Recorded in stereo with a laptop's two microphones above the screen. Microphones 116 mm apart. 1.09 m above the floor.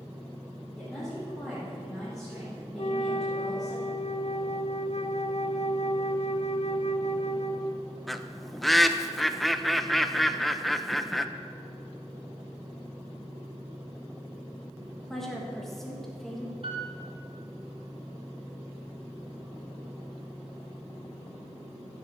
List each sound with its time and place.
0.8 s a woman speaking: centre (ahead or behind), 4 m
2.8 s a flute: 70° left (ahead or behind), 0.8 m
8.1 s a bird: centre (ahead or behind), 0.6 m
15.0 s a woman speaking: 5° left (ahead or behind), 1.5 m
16.6 s a piano: 55° right (ahead or behind), 3.5 m